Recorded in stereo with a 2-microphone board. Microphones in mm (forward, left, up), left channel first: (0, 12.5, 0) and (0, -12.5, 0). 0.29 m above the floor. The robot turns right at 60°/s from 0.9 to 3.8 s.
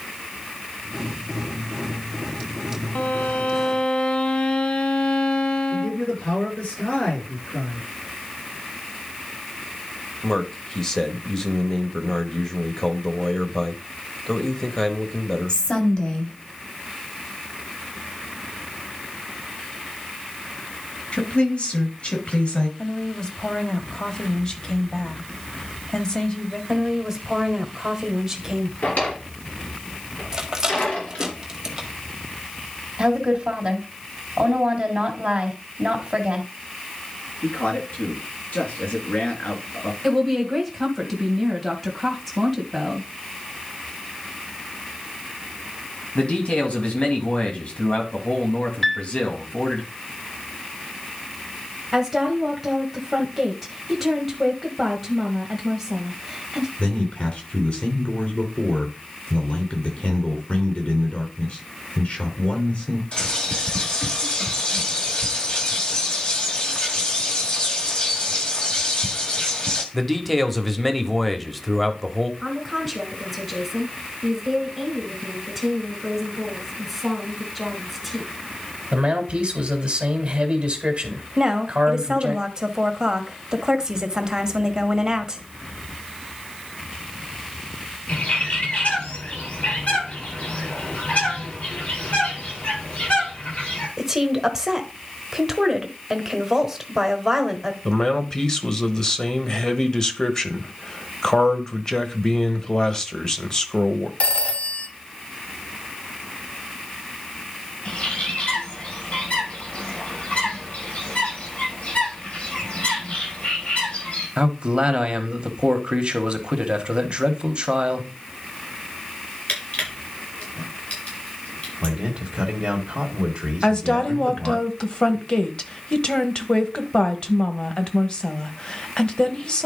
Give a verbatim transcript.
We give you the power of the sky, he cried. Mark, he said, using the name Bernard usually called the lawyer by, don't you think I'm looking better? Sunday. Chip, please, sir. Chip, please, I... Henry was pouring out coffee when she came back. And Saint Hubert... Henry was pouring out coffee when she came... Tell the good father. Onawandah not lie, not forget. He caught it too, just as it ran out of... It will be a great comfort to be nearer Doctor Crofts, won't it, Belle? The details of his many voyages throughout the whole north of Brazil afforded... As Daddy walked out of the front gate, he turned to wave goodbye to Mama and Marcella, and... Then he passed through the same door as before, and the light of the candle framed it in the darkness, and shot one single... The details of his many voyages throughout the whole... On the contrary, answered Jason, he is very angry with me for taming the brazen bulls and selling the giant's teeth. The mantelpiece was of the same heavy description. No, Carved it is seldom locked till four o'clock. The clerks use it sometimes when they go in and out. It seemed upset, contorted, and convulsed by a violent... Uh, the mantelpiece was of the same heavy description, carved with Jacobean pilasters and scroll work. How glad I am that the poor creature was acquitted after that dreadful trial. By dint of cutting down cottonwood trees... As Daddy walked out of the front gate, he turned to wave goodbye to Mama and Marcella, and then he saw...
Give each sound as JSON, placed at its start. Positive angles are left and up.
{"t": 3.0, "sound": "a violin", "azimuth_deg": 80, "distance_m": 0.5}
{"t": 5.7, "sound": "a man speaking", "side_deg": 70, "distance_m": 5.5}
{"t": 10.2, "sound": "a man speaking", "side_deg": 25, "distance_m": 1.2}
{"t": 15.5, "sound": "a woman speaking", "side_deg": 45, "distance_m": 2.0}
{"t": 21.1, "sound": "a woman speaking", "side_deg": 55, "distance_m": 4.0}
{"t": 22.8, "sound": "a woman speaking", "side_deg": 30, "distance_m": 1.3}
{"t": 26.7, "sound": "a woman speaking", "side_deg": -10, "distance_m": 1.5}
{"t": 28.8, "sound": "a drawer", "side_deg": 75, "distance_m": 3.5}
{"t": 30.3, "sound": "a rattle", "side_deg": -25, "distance_m": 1.7}
{"t": 33.0, "sound": "a woman speaking", "side_deg": -40, "distance_m": 2.0}
{"t": 37.4, "sound": "a man speaking", "side_deg": 75, "distance_m": 3.5}
{"t": 40.0, "sound": "a woman speaking", "side_deg": 5, "distance_m": 2.0}
{"t": 46.1, "sound": "a man speaking", "side_deg": 55, "distance_m": 2.0}
{"t": 48.8, "sound": "a piano", "side_deg": 0, "distance_m": 0.8}
{"t": 51.9, "sound": "a woman speaking", "side_deg": -5, "distance_m": 1.3}
{"t": 56.8, "sound": "a man speaking", "side_deg": 60, "distance_m": 3.5}
{"t": 63.1, "sound": "a bird", "side_deg": 40, "distance_m": 1.7}
{"t": 69.9, "sound": "a man speaking", "side_deg": 0, "distance_m": 1.1}
{"t": 72.4, "sound": "a woman speaking", "side_deg": 0, "distance_m": 1.7}
{"t": 78.9, "sound": "a man speaking", "side_deg": -45, "distance_m": 2.0}
{"t": 81.4, "sound": "a woman speaking", "side_deg": -30, "distance_m": 1.4}
{"t": 88.1, "sound": "a bird", "side_deg": 75, "distance_m": 7.0}
{"t": 94.0, "sound": "a woman speaking", "side_deg": -15, "distance_m": 1.3}
{"t": 97.8, "sound": "a man speaking", "side_deg": 25, "distance_m": 1.1}
{"t": 104.2, "sound": "a phone ringing", "side_deg": 55, "distance_m": 1.1}
{"t": 107.8, "sound": "a bird", "side_deg": 60, "distance_m": 5.5}
{"t": 114.4, "sound": "a man speaking", "side_deg": -45, "distance_m": 1.2}
{"t": 119.5, "sound": "crushing", "side_deg": 65, "distance_m": 5.0}
{"t": 121.8, "sound": "a man speaking", "side_deg": -35, "distance_m": 1.6}
{"t": 123.6, "sound": "a woman speaking", "side_deg": 35, "distance_m": 1.1}